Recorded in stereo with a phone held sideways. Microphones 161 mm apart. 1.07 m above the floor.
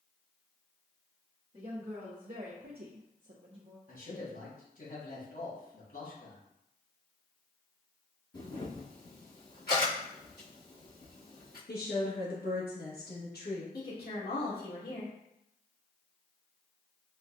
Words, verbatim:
The young girl is very pretty, said Winterbourne. I should have liked to have left off the Ploshka. He showed her the bird's nest in the tree. He could cure them all if he were here.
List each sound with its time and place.
1.5 s a woman speaking: 35° right (ahead or behind), 1.1 m; by 3.8 s 30° right (ahead or behind), 0.7 m
3.9 s a man speaking: 60° left (ahead or behind), 1.5 m
8.3 s a camera shutter: 75° left (ahead or behind), 1.5 m
11.7 s a woman speaking: 75° left (ahead or behind), 1.3 m
13.7 s a woman speaking: 70° left (ahead or behind), 1.7 m